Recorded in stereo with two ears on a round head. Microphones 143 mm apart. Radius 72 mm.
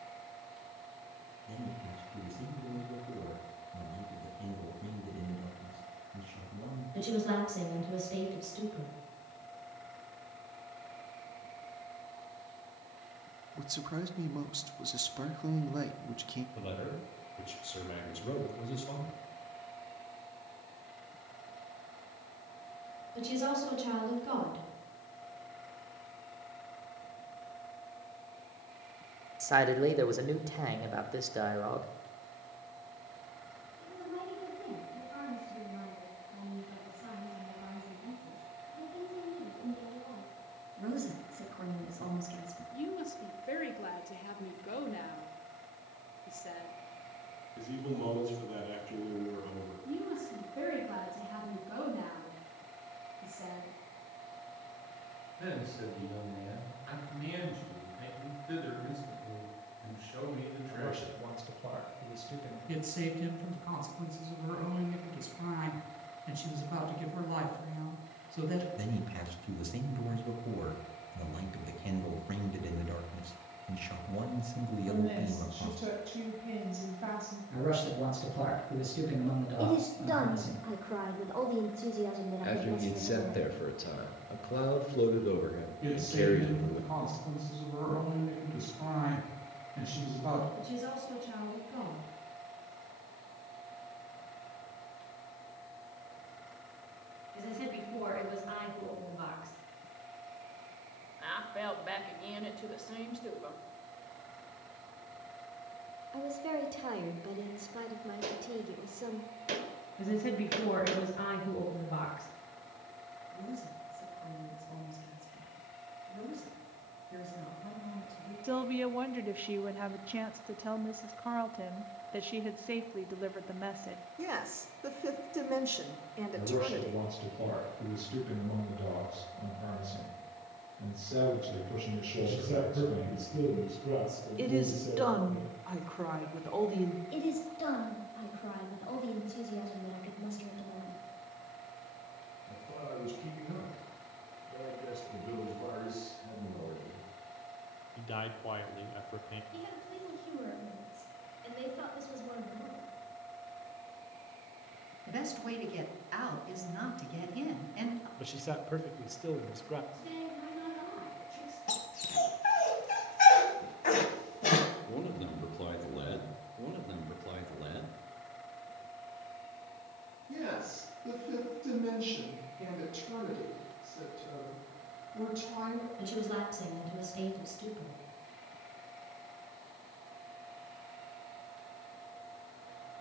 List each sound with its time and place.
1.5 s a man speaking: 45° right (ahead or behind), 7 m
6.9 s a woman speaking: 50° right (ahead or behind), 7 m
13.6 s a man speaking: 25° right (ahead or behind), 0.8 m
16.6 s a man speaking: 35° left (ahead or behind), 2.5 m
23.1 s a woman speaking: 45° right (ahead or behind), 5.5 m
29.4 s a man speaking: 20° right (ahead or behind), 1.1 m
33.8 s a woman speaking: 80° right, 7 m
40.8 s a woman speaking: 70° right (ahead or behind), 4 m
42.7 s a woman speaking: 50° left (ahead or behind), 1.2 m
47.6 s a man speaking: 55° right (ahead or behind), 5 m
49.9 s a woman speaking: 40° right (ahead or behind), 3.5 m
55.4 s a man speaking: 80° right, 6.5 m
60.7 s a man speaking: 40° right (ahead or behind), 2.5 m
62.7 s a woman speaking: 60° right (ahead or behind), 4 m
68.8 s a man speaking: 60° right (ahead or behind), 2 m
74.9 s a woman speaking: 40° right (ahead or behind), 3.5 m
77.5 s a man speaking: 70° right (ahead or behind), 7 m
79.6 s a woman speaking: 15° right (ahead or behind), 1.3 m
82.4 s a man speaking: 60° left (ahead or behind), 2.0 m
85.8 s a woman speaking: 30° right (ahead or behind), 3.5 m
90.5 s a woman speaking: 85° right, 8 m
97.3 s a woman speaking: 50° right (ahead or behind), 6.5 m
101.2 s a woman speaking: 5° right (ahead or behind), 2 m
106.1 s a woman speaking: 30° right (ahead or behind), 1.5 m
108.2 s a gunshot: 50° right (ahead or behind), 1.4 m
110.0 s a woman speaking: 45° left (ahead or behind), 3 m
113.3 s a woman speaking: 80° right, 7.5 m
118.4 s a woman speaking: 10° right (ahead or behind), 0.7 m
124.2 s a woman speaking: 15° right (ahead or behind), 1.3 m
126.3 s a man speaking: 70° right (ahead or behind), 8.5 m
132.2 s a man speaking: 80° right, 8.5 m
134.4 s a woman speaking: 10° right (ahead or behind), 1.5 m
137.1 s a woman speaking: 35° left (ahead or behind), 2.5 m
142.5 s a man speaking: 75° right (ahead or behind), 4 m
148.0 s a man speaking: 35° left (ahead or behind), 1.3 m
149.5 s a woman speaking: 40° right (ahead or behind), 3 m
155.1 s a woman speaking: 55° right (ahead or behind), 3 m
158.2 s a man speaking: centre (ahead or behind), 1.6 m
159.9 s a woman speaking: 50° right (ahead or behind), 9 m
161.7 s a dog barking: 55° left (ahead or behind), 1.6 m
164.9 s a man speaking: 40° left (ahead or behind), 1.7 m
166.6 s a man speaking: 45° right (ahead or behind), 1.7 m
170.3 s a woman speaking: 60° right (ahead or behind), 8 m
176.0 s a woman speaking: 45° right (ahead or behind), 5.5 m